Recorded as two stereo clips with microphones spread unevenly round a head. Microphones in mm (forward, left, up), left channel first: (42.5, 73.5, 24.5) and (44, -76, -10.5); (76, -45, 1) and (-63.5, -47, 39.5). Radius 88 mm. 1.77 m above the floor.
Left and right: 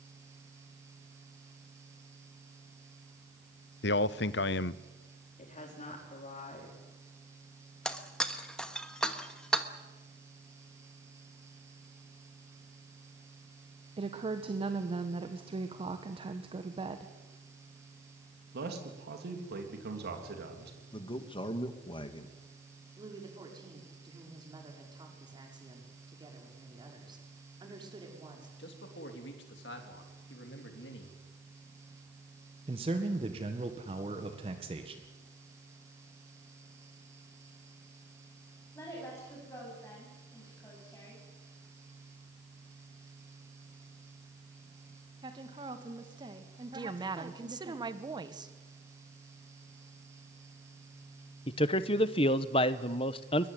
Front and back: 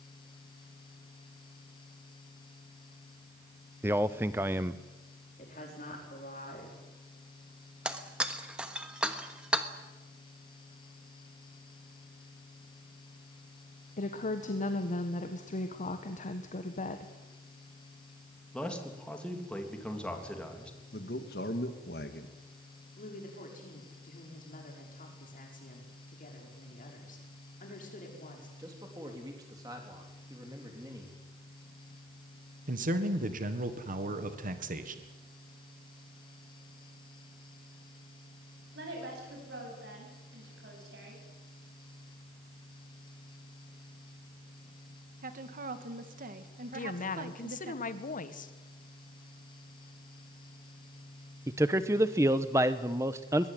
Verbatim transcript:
They all think I am... It has not arrived. It occurred to none of them that it was three o'clock and time to go to bed. Thus, the positive plate becomes oxidized. The goats are milk-wagging. Louis the Fourteenth, to whom his mother had taught this axiom, together with many others, understood at once. Just before he reached the sidewalk, he remembered Minnie. Concerning the general power of taxation. Let it rest with Rose, then, interposed Harry. Captain Carleton must stay, and dear madam, consider my voice. He took her through the fields by the most unfortunate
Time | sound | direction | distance
3.8 | a man speaking | 105° left | 0.8 m
5.4 | a woman speaking | 50° left | 4.5 m
7.8 | breaking glass | 140° left | 1.1 m
14.0 | a woman speaking | 35° right | 1.6 m
18.5 | a man speaking | 80° right | 3.5 m
20.9 | a man speaking | 40° left | 2.0 m
23.0 | a woman speaking | 25° right | 5.5 m
28.6 | a man speaking | 110° left | 3.5 m
32.7 | a man speaking | 150° right | 1.9 m
38.8 | a woman speaking | 165° left | 10 m
45.2 | a woman speaking | 155° right | 2 m
46.7 | a woman speaking | 25° right | 1.9 m
51.5 | a man speaking | 125° left | 0.9 m